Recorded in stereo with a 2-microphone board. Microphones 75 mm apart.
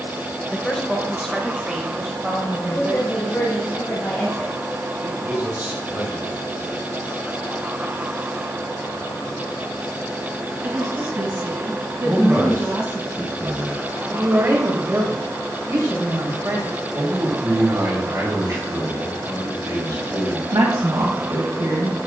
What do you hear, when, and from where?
0.5 s a woman speaking: 15° left (ahead or behind), 1.0 m; by 3.6 s 20° right (ahead or behind), 1.9 m
2.7 s a woman speaking: 30° left (ahead or behind), 1.4 m
5.0 s a man speaking: 20° right (ahead or behind), 1.5 m
10.6 s a woman speaking: 35° right (ahead or behind), 1.7 m
12.0 s a man speaking: 25° right (ahead or behind), 1.9 m
14.1 s a woman speaking: 30° right (ahead or behind), 1.3 m
16.9 s a man speaking: 40° right (ahead or behind), 2 m
20.5 s a woman speaking: 50° right (ahead or behind), 1.4 m